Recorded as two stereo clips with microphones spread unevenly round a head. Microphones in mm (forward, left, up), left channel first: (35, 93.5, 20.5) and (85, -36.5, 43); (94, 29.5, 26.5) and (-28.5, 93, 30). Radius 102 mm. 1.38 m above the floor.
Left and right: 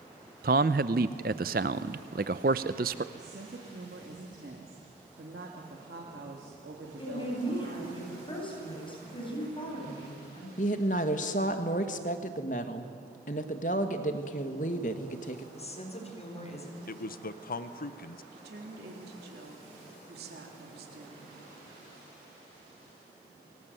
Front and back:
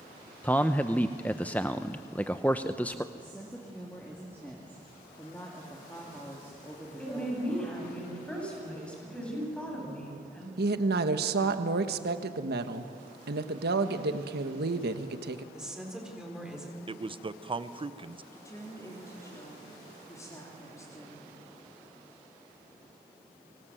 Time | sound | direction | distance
0.4 | a man speaking | 110° right | 0.6 m
3.1 | a woman speaking | 110° right | 2 m
7.0 | a woman speaking | 55° left | 9 m
10.6 | a woman speaking | 160° left | 1.4 m
15.5 | a woman speaking | 70° left | 4 m
16.9 | a man speaking | 100° left | 1.0 m
18.3 | a woman speaking | 105° right | 4 m